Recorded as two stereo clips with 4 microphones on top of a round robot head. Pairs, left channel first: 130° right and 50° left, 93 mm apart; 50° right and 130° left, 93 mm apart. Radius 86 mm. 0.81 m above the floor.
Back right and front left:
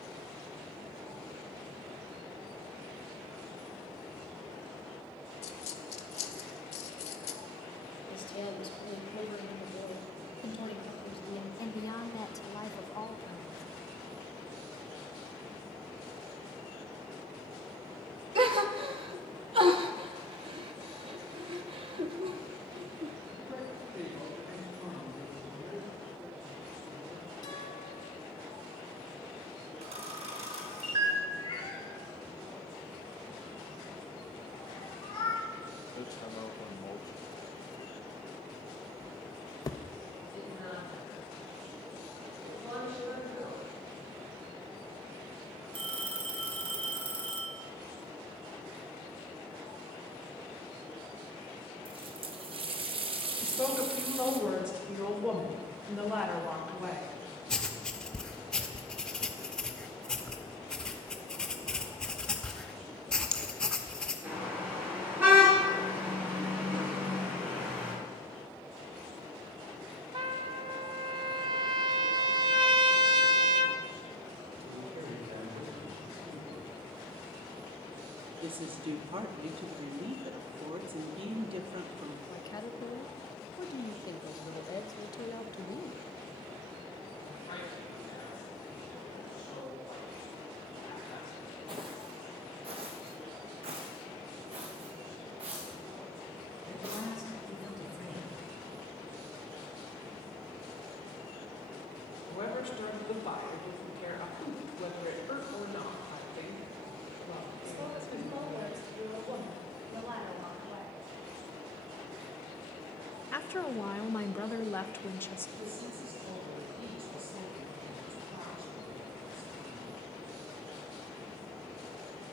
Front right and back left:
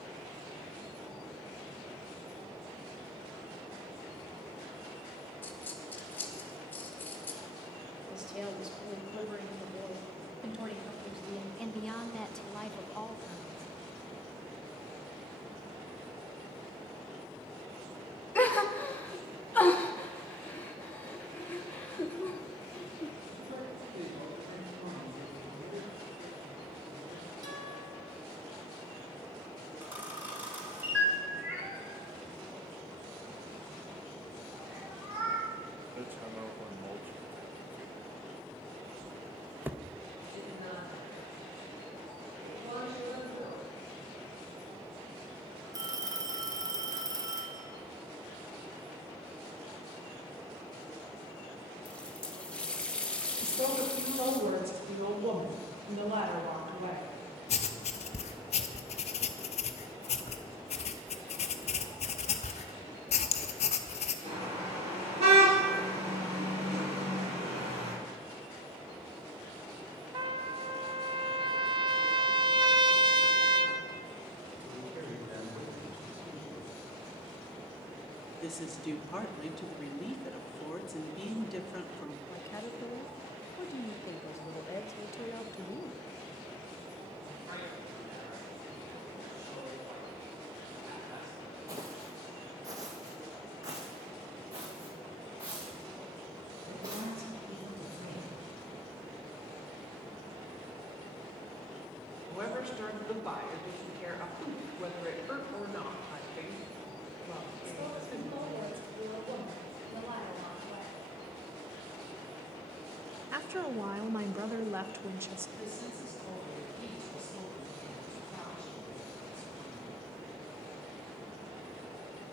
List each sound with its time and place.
5.4 s a dropped coin: 120° right, 0.9 m
8.1 s a woman speaking: 150° right, 1.7 m
11.6 s a woman speaking: 130° right, 1.1 m
18.4 s a gasp: 25° left, 0.9 m
23.3 s a man speaking: 130° left, 2.5 m
27.4 s a guitar: straight behind, 4.5 m
29.8 s a camera shutter: 60° left, 3.5 m
31.3 s a cat meowing: 165° right, 3 m
36.0 s hammering: 165° right, 0.9 m
40.3 s a woman speaking: 110° left, 6.5 m
45.7 s a phone ringing: 80° left, 1.4 m
51.9 s a running tap: 30° left, 1.2 m
53.4 s a woman speaking: 130° left, 4 m
57.5 s writing: 45° right, 0.5 m
64.2 s a car horn: 120° left, 5.5 m
70.1 s a trumpet: 90° left, 0.7 m
74.6 s a man speaking: 60° left, 4 m
78.4 s a woman speaking: 40° left, 1.7 m
82.3 s a woman speaking: 100° right, 0.8 m
87.2 s a man speaking: 175° right, 5 m
91.7 s footsteps: 80° left, 0.9 m; by 97.1 s 70° left, 4.5 m
96.6 s a man speaking: 135° left, 5.5 m
102.3 s a woman speaking: 150° right, 3.5 m
107.6 s a woman speaking: 100° left, 3.5 m
113.3 s a woman speaking: 175° left, 0.8 m
115.6 s a woman speaking: 30° left, 5.5 m